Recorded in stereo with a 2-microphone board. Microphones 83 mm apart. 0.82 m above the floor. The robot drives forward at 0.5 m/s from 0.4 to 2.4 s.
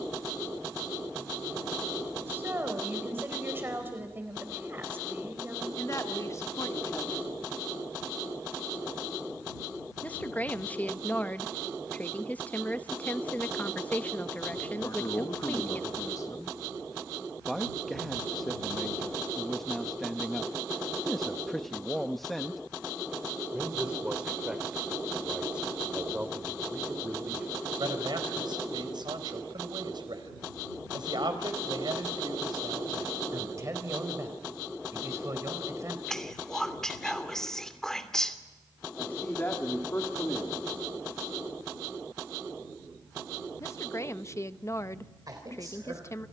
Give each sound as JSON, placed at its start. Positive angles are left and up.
{"t": 2.3, "sound": "a woman speaking", "side_deg": -25, "distance_m": 4.5}
{"t": 5.8, "sound": "a woman speaking", "side_deg": 40, "distance_m": 2.0}
{"t": 10.0, "sound": "a woman speaking", "side_deg": 20, "distance_m": 1.0}
{"t": 14.8, "sound": "a man speaking", "side_deg": 45, "distance_m": 1.3}
{"t": 17.5, "sound": "a man speaking", "side_deg": 5, "distance_m": 0.6}
{"t": 23.5, "sound": "a man speaking", "side_deg": -10, "distance_m": 3.5}
{"t": 27.8, "sound": "a man speaking", "side_deg": -65, "distance_m": 4.0}
{"t": 33.3, "sound": "a man speaking", "side_deg": -40, "distance_m": 4.5}
{"t": 36.1, "sound": "whispering", "side_deg": 5, "distance_m": 2.5}
{"t": 39.0, "sound": "a man speaking", "side_deg": 30, "distance_m": 2.5}
{"t": 43.6, "sound": "a woman speaking", "side_deg": 35, "distance_m": 0.7}
{"t": 45.3, "sound": "a man speaking", "side_deg": -50, "distance_m": 3.5}